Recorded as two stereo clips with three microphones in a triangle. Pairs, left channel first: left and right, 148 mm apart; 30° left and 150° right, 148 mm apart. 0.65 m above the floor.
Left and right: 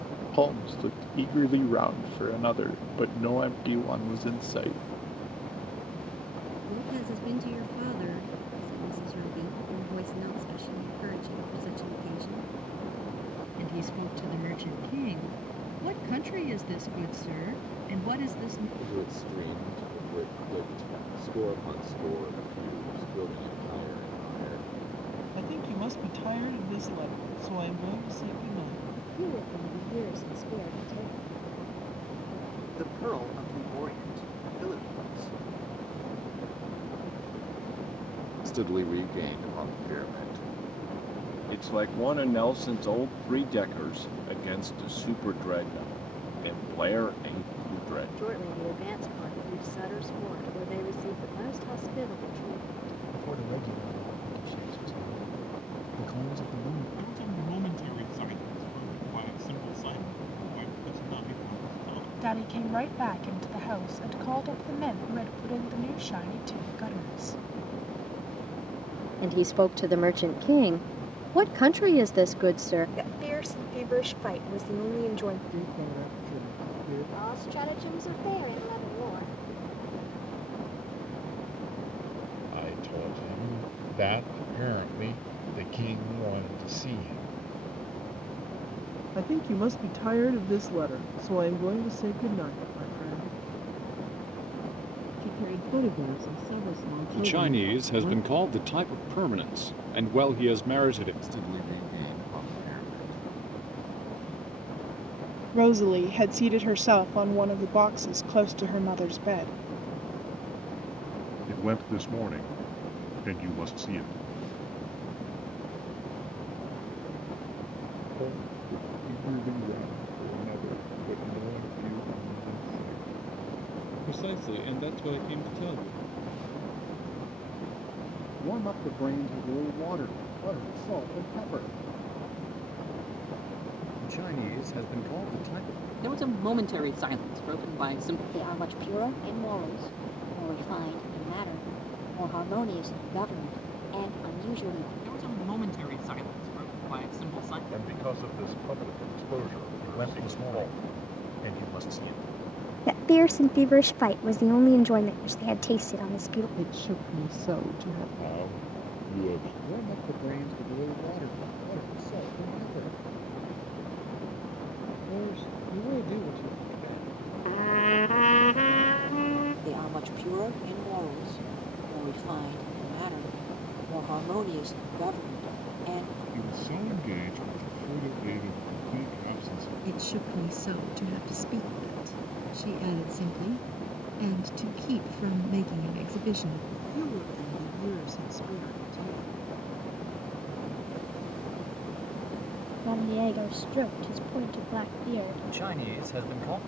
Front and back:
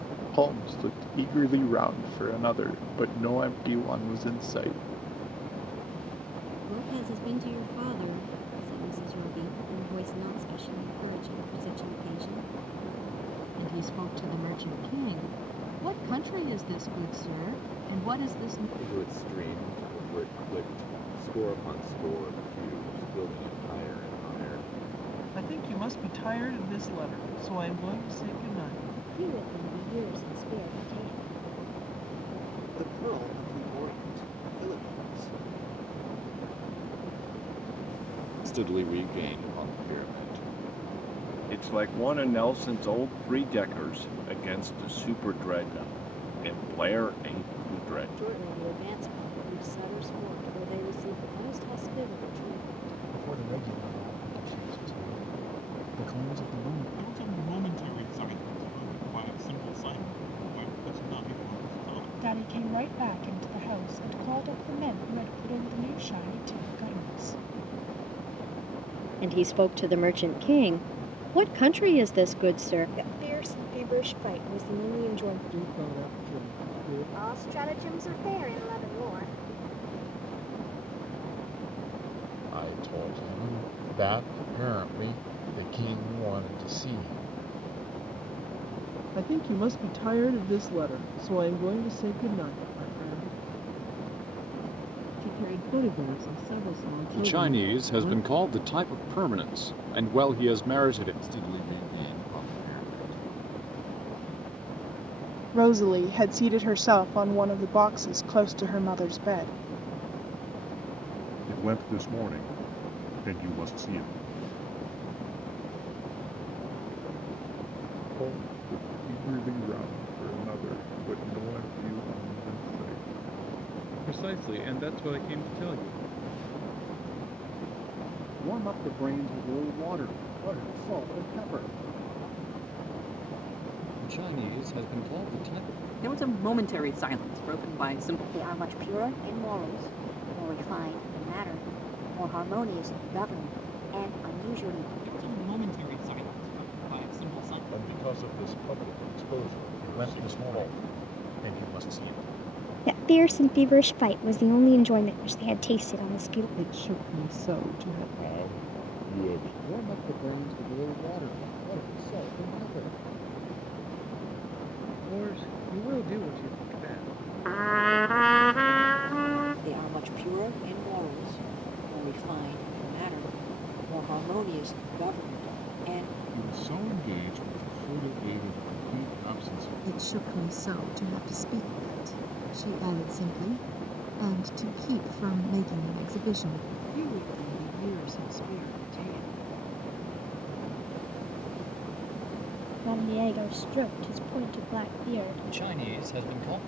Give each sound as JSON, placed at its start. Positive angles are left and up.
{"t": 0.3, "sound": "a man speaking", "azimuth_deg": 65}
{"t": 6.7, "sound": "a woman speaking", "azimuth_deg": -105}
{"t": 13.6, "sound": "a woman speaking", "azimuth_deg": -90}
{"t": 18.8, "sound": "a man speaking", "azimuth_deg": -40}
{"t": 25.4, "sound": "a woman speaking", "azimuth_deg": -55}
{"t": 29.0, "sound": "a woman speaking", "azimuth_deg": 160}
{"t": 32.8, "sound": "a man speaking", "azimuth_deg": -170}
{"t": 38.5, "sound": "a man speaking", "azimuth_deg": -145}
{"t": 41.5, "sound": "a man speaking", "azimuth_deg": 85}
{"t": 48.2, "sound": "a woman speaking", "azimuth_deg": 170}
{"t": 53.1, "sound": "a man speaking", "azimuth_deg": 150}
{"t": 57.0, "sound": "a man speaking", "azimuth_deg": 65}
{"t": 62.2, "sound": "a woman speaking", "azimuth_deg": 180}
{"t": 69.2, "sound": "a woman speaking", "azimuth_deg": -150}
{"t": 73.0, "sound": "a woman speaking", "azimuth_deg": 180}
{"t": 75.5, "sound": "a woman speaking", "azimuth_deg": -100}
{"t": 77.2, "sound": "a woman speaking", "azimuth_deg": 140}
{"t": 82.5, "sound": "a man speaking", "azimuth_deg": -95}
{"t": 89.2, "sound": "a woman speaking", "azimuth_deg": -135}
{"t": 95.2, "sound": "a woman speaking", "azimuth_deg": -120}
{"t": 97.2, "sound": "a man speaking", "azimuth_deg": -100}
{"t": 101.2, "sound": "a man speaking", "azimuth_deg": -25}
{"t": 105.5, "sound": "a woman speaking", "azimuth_deg": -95}
{"t": 111.5, "sound": "a man speaking", "azimuth_deg": -165}
{"t": 118.2, "sound": "a man speaking", "azimuth_deg": -75}
{"t": 124.0, "sound": "a man speaking", "azimuth_deg": 130}
{"t": 128.4, "sound": "a man speaking", "azimuth_deg": 140}
{"t": 134.0, "sound": "a man speaking", "azimuth_deg": 160}
{"t": 136.0, "sound": "a man speaking", "azimuth_deg": -40}
{"t": 138.3, "sound": "a woman speaking", "azimuth_deg": 140}
{"t": 145.0, "sound": "a man speaking", "azimuth_deg": 175}
{"t": 147.7, "sound": "a man speaking", "azimuth_deg": -10}
{"t": 149.8, "sound": "a man speaking", "azimuth_deg": 155}
{"t": 152.9, "sound": "a woman speaking", "azimuth_deg": 25}
{"t": 156.6, "sound": "a woman speaking", "azimuth_deg": -140}
{"t": 158.2, "sound": "a man speaking", "azimuth_deg": 55}
{"t": 159.6, "sound": "a man speaking", "azimuth_deg": 85}
{"t": 164.9, "sound": "a man speaking", "azimuth_deg": 130}
{"t": 167.4, "sound": "a trumpet", "azimuth_deg": 115}
{"t": 169.7, "sound": "a woman speaking", "azimuth_deg": -135}
{"t": 176.3, "sound": "a man speaking", "azimuth_deg": -105}
{"t": 179.8, "sound": "a woman speaking", "azimuth_deg": -85}
{"t": 186.7, "sound": "a woman speaking", "azimuth_deg": 20}
{"t": 192.8, "sound": "a woman speaking", "azimuth_deg": -125}
{"t": 195.4, "sound": "a man speaking", "azimuth_deg": -165}